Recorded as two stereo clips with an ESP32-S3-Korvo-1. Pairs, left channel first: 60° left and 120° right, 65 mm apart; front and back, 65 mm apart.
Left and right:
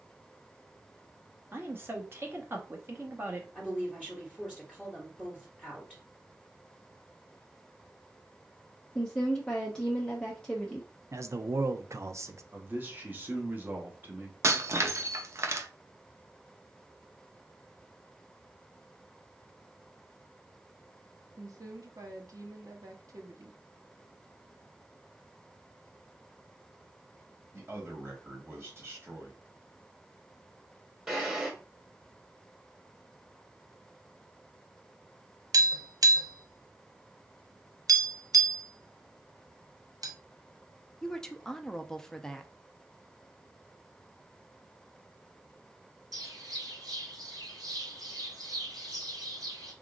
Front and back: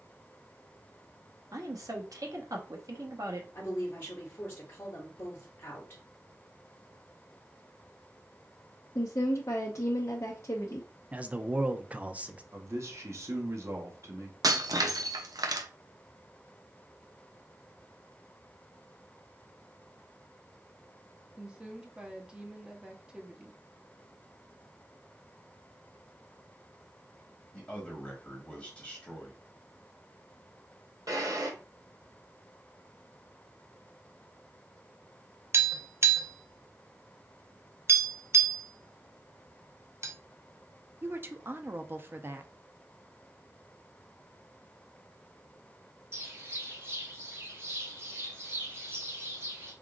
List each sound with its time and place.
1.5 s a woman speaking: 170° right, 1.0 m
3.5 s a woman speaking: 35° right, 1.4 m
8.9 s a woman speaking: 15° right, 0.7 m
11.1 s a man speaking: 120° right, 0.5 m
12.5 s a man speaking: 170° right, 1.1 m
14.4 s breaking glass: 165° right, 0.6 m
21.4 s a woman speaking: 105° right, 0.9 m
27.5 s a man speaking: 70° right, 1.2 m
31.1 s a drawer: 160° left, 1.2 m
35.5 s tapping: 135° right, 0.6 m
41.0 s a woman speaking: 140° left, 0.6 m
46.1 s a bird: 135° right, 2 m